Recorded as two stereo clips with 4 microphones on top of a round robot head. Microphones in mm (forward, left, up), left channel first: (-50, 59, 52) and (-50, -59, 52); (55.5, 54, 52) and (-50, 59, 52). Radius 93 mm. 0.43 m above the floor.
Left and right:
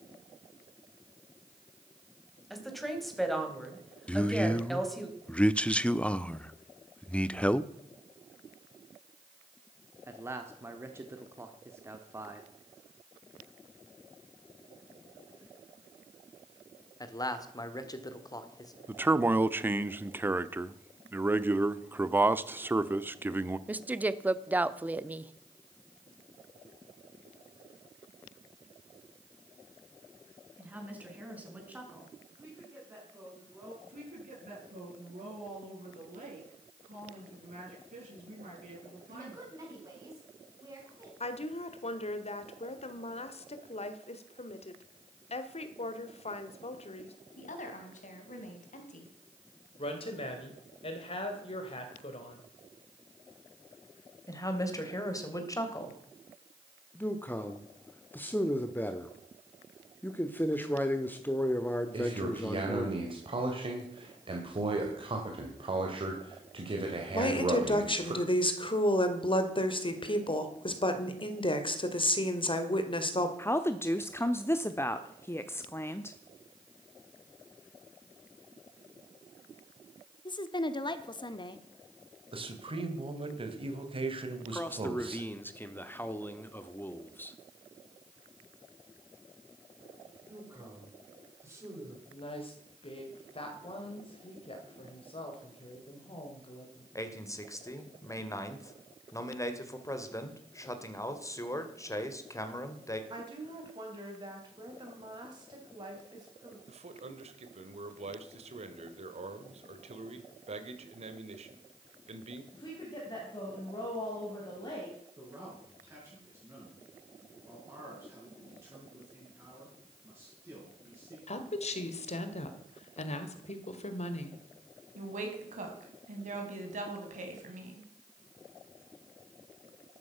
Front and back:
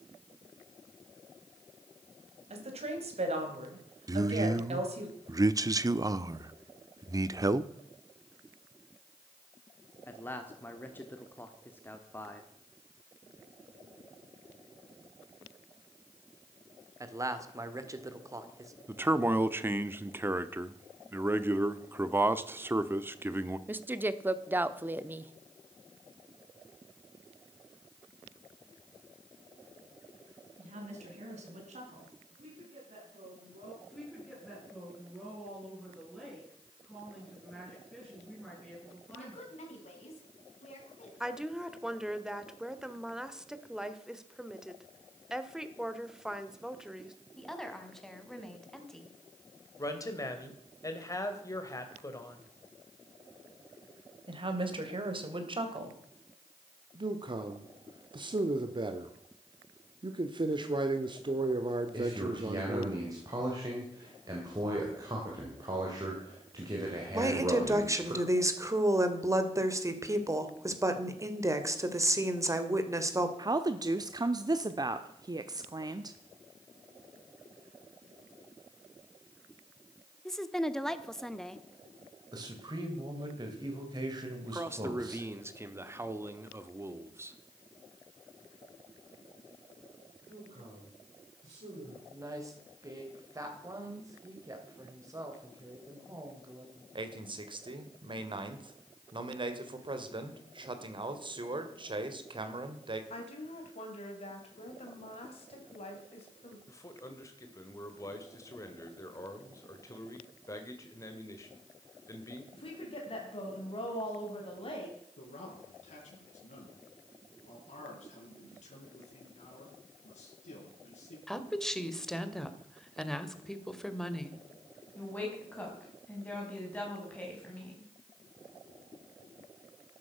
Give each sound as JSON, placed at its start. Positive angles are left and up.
{"t": 2.5, "sound": "a woman speaking", "azimuth_deg": 180, "distance_m": 3.5}
{"t": 4.1, "sound": "a man speaking", "azimuth_deg": 165, "distance_m": 0.8}
{"t": 10.1, "sound": "a man speaking", "azimuth_deg": -50, "distance_m": 1.3}
{"t": 17.0, "sound": "a man speaking", "azimuth_deg": 130, "distance_m": 1.8}
{"t": 18.9, "sound": "a man speaking", "azimuth_deg": -140, "distance_m": 0.9}
{"t": 23.7, "sound": "a woman speaking", "azimuth_deg": -145, "distance_m": 0.8}
{"t": 30.6, "sound": "a woman speaking", "azimuth_deg": -165, "distance_m": 4.5}
{"t": 32.3, "sound": "a woman speaking", "azimuth_deg": -160, "distance_m": 5.5}
{"t": 33.8, "sound": "a woman speaking", "azimuth_deg": -90, "distance_m": 9.0}
{"t": 39.1, "sound": "a woman speaking", "azimuth_deg": -25, "distance_m": 4.0}
{"t": 41.2, "sound": "a woman speaking", "azimuth_deg": 95, "distance_m": 1.4}
{"t": 47.4, "sound": "a woman speaking", "azimuth_deg": 85, "distance_m": 3.0}
{"t": 49.8, "sound": "a woman speaking", "azimuth_deg": 55, "distance_m": 3.0}
{"t": 54.3, "sound": "a woman speaking", "azimuth_deg": 150, "distance_m": 3.0}
{"t": 57.0, "sound": "a man speaking", "azimuth_deg": 160, "distance_m": 1.2}
{"t": 61.9, "sound": "a man speaking", "azimuth_deg": -125, "distance_m": 2.5}
{"t": 67.1, "sound": "a woman speaking", "azimuth_deg": 125, "distance_m": 2.0}
{"t": 73.4, "sound": "a woman speaking", "azimuth_deg": 150, "distance_m": 0.9}
{"t": 80.2, "sound": "a woman speaking", "azimuth_deg": 80, "distance_m": 1.2}
{"t": 82.3, "sound": "a man speaking", "azimuth_deg": -130, "distance_m": 2.5}
{"t": 84.5, "sound": "a man speaking", "azimuth_deg": 145, "distance_m": 1.4}
{"t": 90.2, "sound": "a man speaking", "azimuth_deg": -155, "distance_m": 8.5}
{"t": 92.1, "sound": "a woman speaking", "azimuth_deg": 120, "distance_m": 2.5}
{"t": 97.0, "sound": "a man speaking", "azimuth_deg": 150, "distance_m": 2.5}
{"t": 103.1, "sound": "a woman speaking", "azimuth_deg": -30, "distance_m": 3.5}
{"t": 106.7, "sound": "a man speaking", "azimuth_deg": -65, "distance_m": 1.9}
{"t": 112.5, "sound": "a woman speaking", "azimuth_deg": 30, "distance_m": 3.0}
{"t": 115.2, "sound": "a man speaking", "azimuth_deg": -15, "distance_m": 6.0}
{"t": 121.3, "sound": "a woman speaking", "azimuth_deg": 85, "distance_m": 2.0}
{"t": 125.0, "sound": "a woman speaking", "azimuth_deg": -80, "distance_m": 4.0}